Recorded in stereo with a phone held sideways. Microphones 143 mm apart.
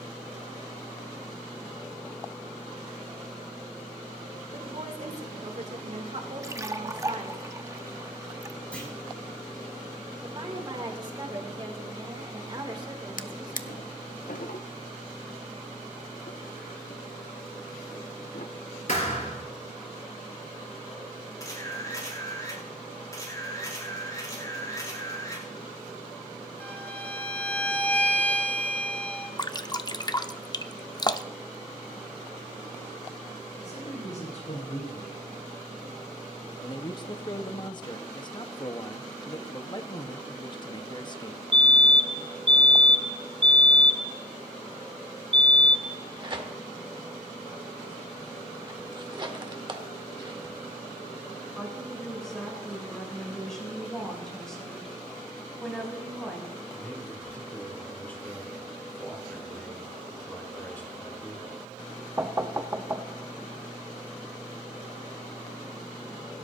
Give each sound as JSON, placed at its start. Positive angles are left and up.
{"t": 4.5, "sound": "a woman speaking", "side_deg": -55, "distance_m": 2.5}
{"t": 6.4, "sound": "a splash", "side_deg": -20, "distance_m": 0.6}
{"t": 8.7, "sound": "a clunk", "side_deg": 10, "distance_m": 7.0}
{"t": 10.2, "sound": "a woman speaking", "side_deg": -35, "distance_m": 3.0}
{"t": 13.2, "sound": "a drawer", "side_deg": 70, "distance_m": 0.8}
{"t": 18.9, "sound": "a thud", "side_deg": 55, "distance_m": 4.5}
{"t": 21.4, "sound": "a camera shutter", "side_deg": 25, "distance_m": 6.0}
{"t": 26.6, "sound": "a violin", "side_deg": 15, "distance_m": 2.0}
{"t": 29.4, "sound": "dripping", "side_deg": 30, "distance_m": 0.6}
{"t": 33.6, "sound": "a man speaking", "side_deg": 55, "distance_m": 4.5}
{"t": 36.6, "sound": "a man speaking", "side_deg": 30, "distance_m": 1.1}
{"t": 41.5, "sound": "a fire alarm", "side_deg": -40, "distance_m": 4.0}
{"t": 45.9, "sound": "tearing paper", "side_deg": -35, "distance_m": 1.4}
{"t": 51.5, "sound": "a woman speaking", "side_deg": 5, "distance_m": 7.0}
{"t": 56.7, "sound": "a man speaking", "side_deg": 10, "distance_m": 4.0}
{"t": 62.2, "sound": "knocking", "side_deg": -15, "distance_m": 0.9}